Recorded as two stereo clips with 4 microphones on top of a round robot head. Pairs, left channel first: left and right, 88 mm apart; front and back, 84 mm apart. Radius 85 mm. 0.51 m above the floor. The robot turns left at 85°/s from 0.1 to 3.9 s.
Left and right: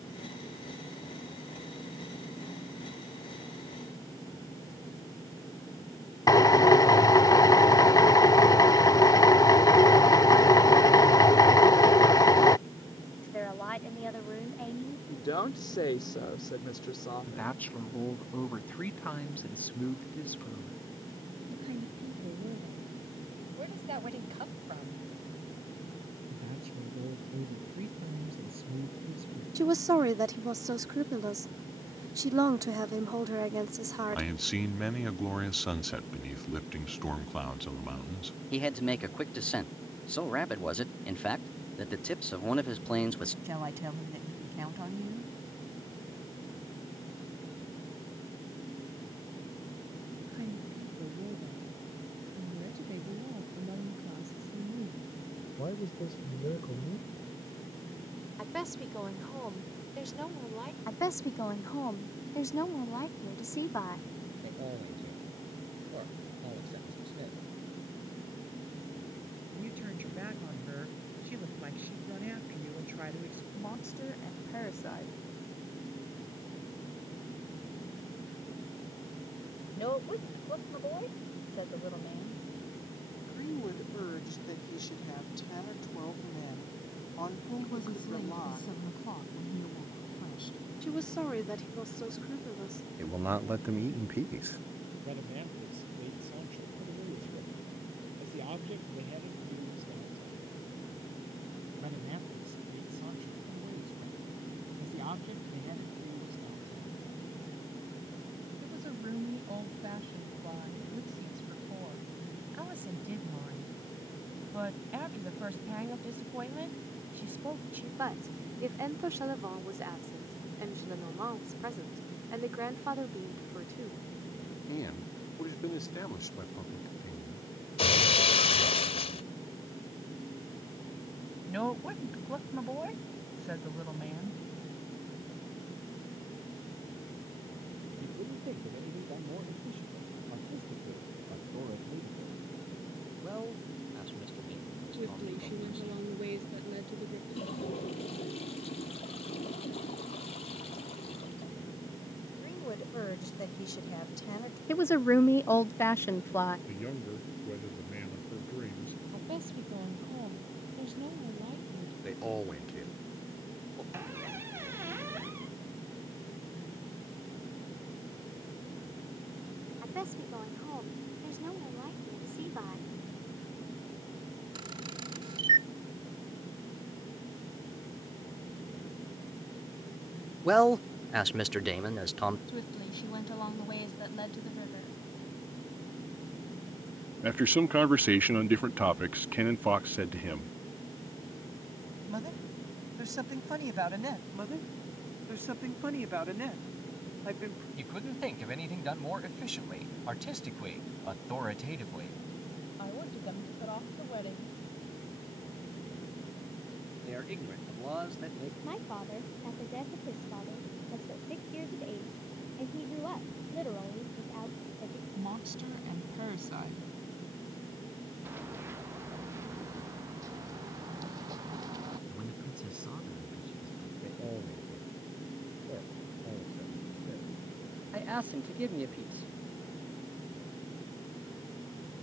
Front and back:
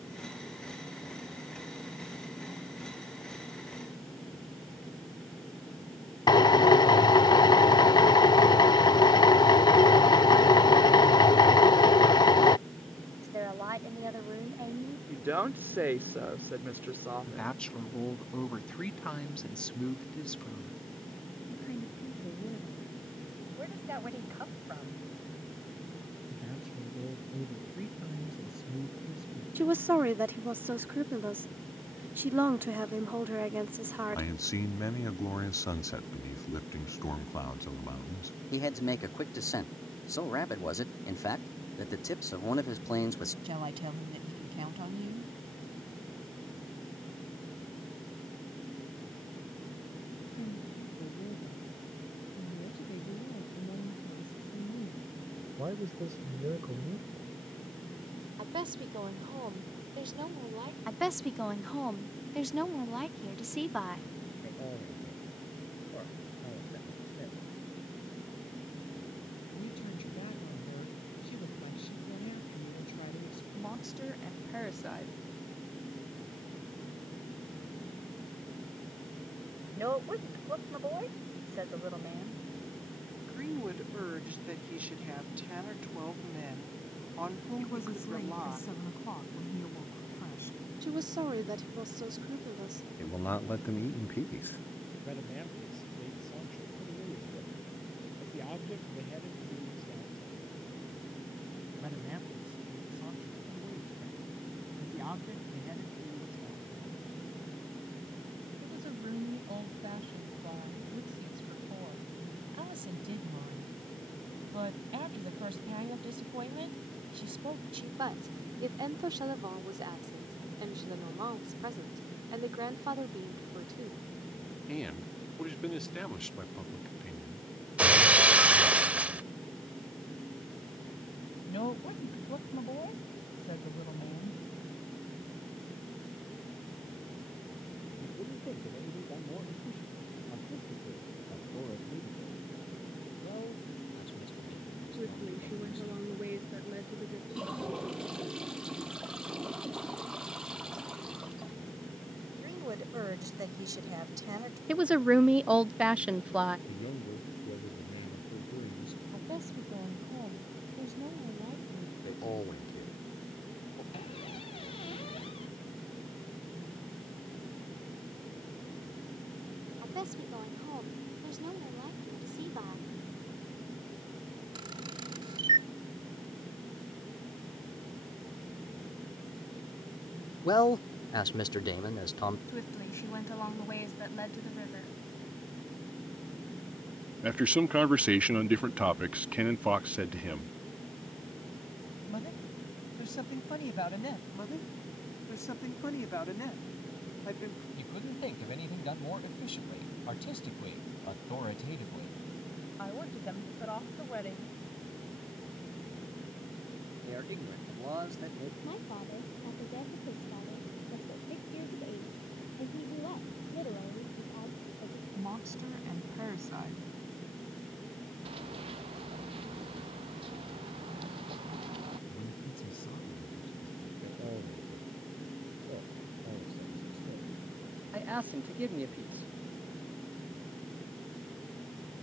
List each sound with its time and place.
6.3 s a drill: 40° left
13.2 s a woman speaking: 160° left
15.1 s a woman speaking: 120° left
17.3 s a woman speaking: 60° left
21.5 s a woman speaking: 70° right
23.6 s a woman speaking: 110° right
26.3 s a woman speaking: 95° right
29.6 s a woman speaking: 125° right
34.1 s a man speaking: 5° left
38.5 s a man speaking: 20° left
43.4 s a woman speaking: 155° right
50.2 s a woman speaking: 40° right
55.6 s a man speaking: 130° left
58.4 s a woman speaking: straight behind
60.9 s a woman speaking: 95° left
64.4 s a man speaking: 70° right
69.5 s a man speaking: 20° right
73.5 s a woman speaking: 100° left
79.8 s a woman speaking: 125° left
83.3 s a woman speaking: 110° left
87.6 s a woman speaking: 60° left
90.8 s a woman speaking: 170° left
93.0 s a man speaking: 45° right
95.0 s a man speaking: 85° right
101.8 s a man speaking: 100° right
108.6 s a woman speaking: 140° right
112.5 s a woman speaking: 165° right
118.0 s a woman speaking: 150° right
124.7 s a man speaking: 80° left
127.8 s breaking glass: 105° left
131.5 s a woman speaking: 5° right
138.0 s a man speaking: 80° right
143.2 s a man speaking: 15° right
144.9 s a woman speaking: 110° right
147.3 s a toilet flushing: 100° left
152.4 s a woman speaking: 140° left
154.7 s a woman speaking: 115° left
156.7 s a man speaking: 15° left
159.1 s a woman speaking: 120° right
162.0 s a man speaking: 5° right
163.9 s a squeak: 30° right
169.8 s a woman speaking: 155° right
174.6 s a camera shutter: 135° right
180.4 s a man speaking: 5° right
182.5 s a woman speaking: 55° left
187.2 s a man speaking: 130° right
192.1 s a man speaking: 45° right
194.3 s a man speaking: 35° right
197.8 s a man speaking: 5° right
202.8 s a woman speaking: 70° left
207.1 s a man speaking: 165° right
208.6 s a woman speaking: 10° left
215.2 s a woman speaking: 115° right
218.2 s running footsteps: 165° right; by 222.0 s 145° right
222.1 s a man speaking: 15° right
224.0 s a man speaking: 165° right
227.9 s a man speaking: 140° right